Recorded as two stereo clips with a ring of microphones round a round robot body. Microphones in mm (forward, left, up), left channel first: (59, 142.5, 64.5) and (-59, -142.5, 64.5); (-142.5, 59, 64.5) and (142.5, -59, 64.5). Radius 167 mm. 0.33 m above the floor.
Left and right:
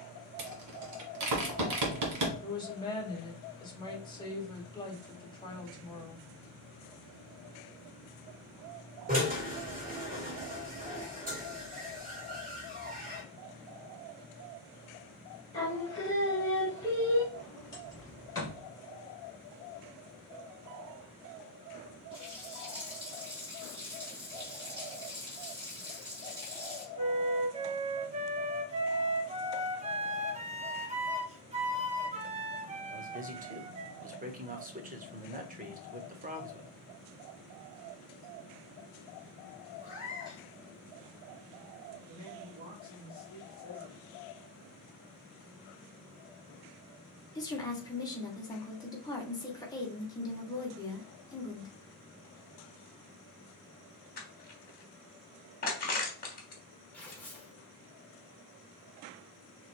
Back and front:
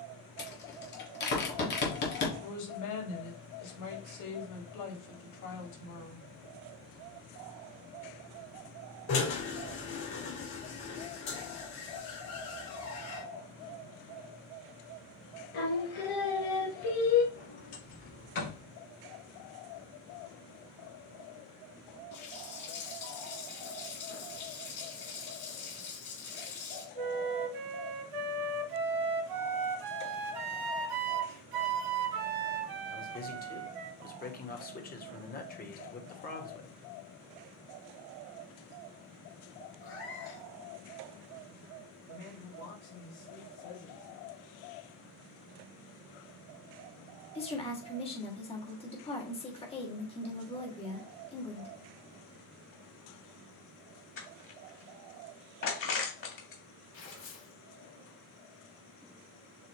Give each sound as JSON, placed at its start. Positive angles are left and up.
{"t": 0.4, "sound": "a rattle", "azimuth_deg": -145, "distance_m": 1.6}
{"t": 2.4, "sound": "a woman speaking", "azimuth_deg": 140, "distance_m": 1.8}
{"t": 9.1, "sound": "a drill", "azimuth_deg": -175, "distance_m": 2.5}
{"t": 15.5, "sound": "singing", "azimuth_deg": 145, "distance_m": 3.0}
{"t": 17.3, "sound": "a sliding door", "azimuth_deg": 145, "distance_m": 2.5}
{"t": 22.1, "sound": "a running tap", "azimuth_deg": 175, "distance_m": 2.5}
{"t": 26.9, "sound": "a flute", "azimuth_deg": -40, "distance_m": 0.7}
{"t": 32.9, "sound": "a man speaking", "azimuth_deg": -160, "distance_m": 1.1}
{"t": 39.8, "sound": "a cat meowing", "azimuth_deg": 170, "distance_m": 3.0}
{"t": 42.0, "sound": "a man speaking", "azimuth_deg": -170, "distance_m": 2.0}
{"t": 47.4, "sound": "a woman speaking", "azimuth_deg": 120, "distance_m": 1.4}
{"t": 54.2, "sound": "crushing", "azimuth_deg": 120, "distance_m": 2.0}
{"t": 56.9, "sound": "tearing paper", "azimuth_deg": 150, "distance_m": 1.9}